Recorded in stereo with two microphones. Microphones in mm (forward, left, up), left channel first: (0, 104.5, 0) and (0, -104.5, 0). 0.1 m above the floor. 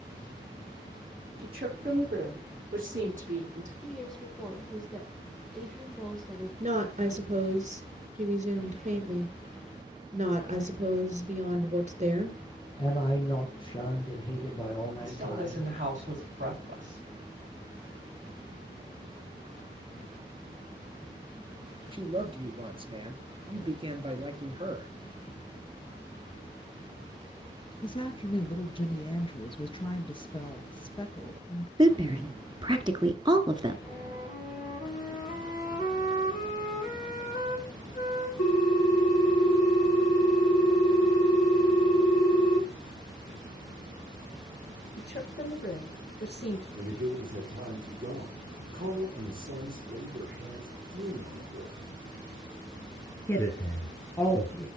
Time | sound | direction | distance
1.4 | a woman speaking | 45° right (ahead or behind) | 6.5 m
3.8 | a woman speaking | 5° left (ahead or behind) | 3.5 m
6.6 | a woman speaking | 35° right (ahead or behind) | 1.8 m
12.8 | a man speaking | 20° left (ahead or behind) | 3 m
15.0 | a woman speaking | 40° right (ahead or behind) | 8.5 m
21.9 | a man speaking | 25° right (ahead or behind) | 1.6 m
27.8 | a woman speaking | 25° left (ahead or behind) | 1.3 m
31.8 | a woman speaking | 20° right (ahead or behind) | 1.1 m
33.8 | a flute | 40° left (ahead or behind) | 3.5 m
38.4 | a ringtone | 75° left (ahead or behind) | 3.5 m
45.0 | a woman speaking | 55° left (ahead or behind) | 3.5 m
46.8 | a man speaking | 40° right (ahead or behind) | 6 m
53.3 | a woman speaking | 15° left (ahead or behind) | 1.7 m